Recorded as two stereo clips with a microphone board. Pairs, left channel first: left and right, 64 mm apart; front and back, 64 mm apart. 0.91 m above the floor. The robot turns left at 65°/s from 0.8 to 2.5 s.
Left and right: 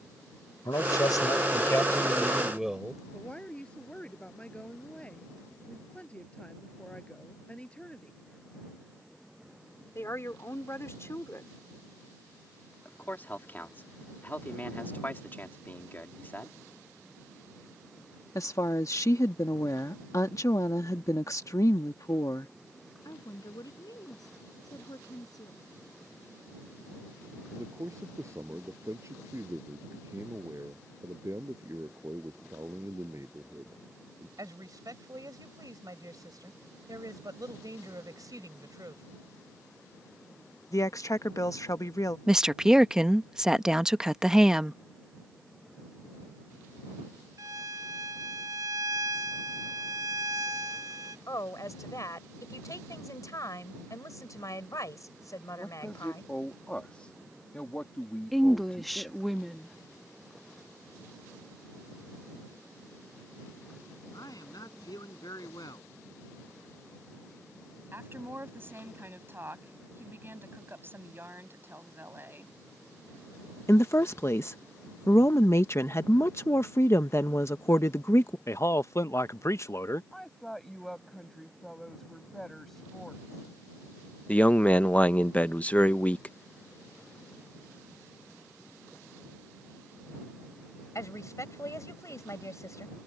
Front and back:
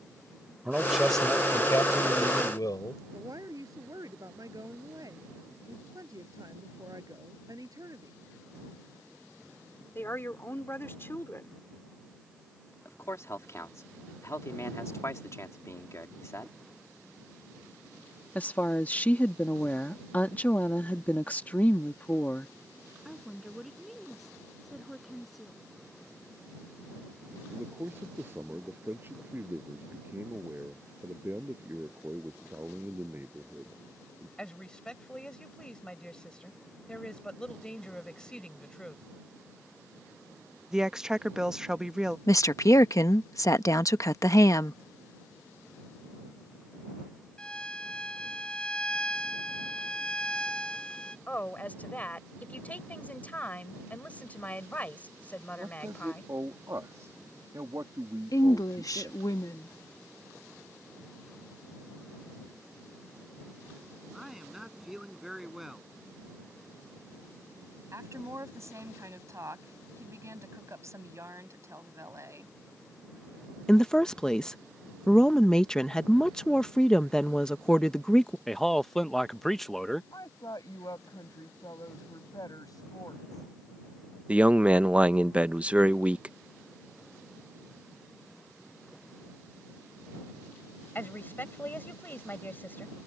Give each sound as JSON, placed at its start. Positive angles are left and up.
{"t": 0.7, "sound": "a man speaking", "azimuth_deg": 100}
{"t": 3.1, "sound": "a woman speaking", "azimuth_deg": 160}
{"t": 9.9, "sound": "a woman speaking", "azimuth_deg": 50}
{"t": 12.8, "sound": "a man speaking", "azimuth_deg": 35}
{"t": 18.4, "sound": "a woman speaking", "azimuth_deg": 60}
{"t": 23.1, "sound": "a woman speaking", "azimuth_deg": 90}
{"t": 27.5, "sound": "a man speaking", "azimuth_deg": -125}
{"t": 34.4, "sound": "a woman speaking", "azimuth_deg": -80}
{"t": 40.7, "sound": "a woman speaking", "azimuth_deg": 100}
{"t": 42.3, "sound": "a woman speaking", "azimuth_deg": -10}
{"t": 47.4, "sound": "a violin", "azimuth_deg": -75}
{"t": 51.3, "sound": "a woman speaking", "azimuth_deg": 65}
{"t": 55.6, "sound": "a man speaking", "azimuth_deg": 160}
{"t": 58.3, "sound": "a woman speaking", "azimuth_deg": 0}
{"t": 64.1, "sound": "a man speaking", "azimuth_deg": 95}
{"t": 67.9, "sound": "a woman speaking", "azimuth_deg": -145}
{"t": 73.7, "sound": "a woman speaking", "azimuth_deg": 75}
{"t": 78.5, "sound": "a man speaking", "azimuth_deg": 80}
{"t": 80.1, "sound": "a woman speaking", "azimuth_deg": 5}
{"t": 84.3, "sound": "a man speaking", "azimuth_deg": 130}
{"t": 91.0, "sound": "a woman speaking", "azimuth_deg": 55}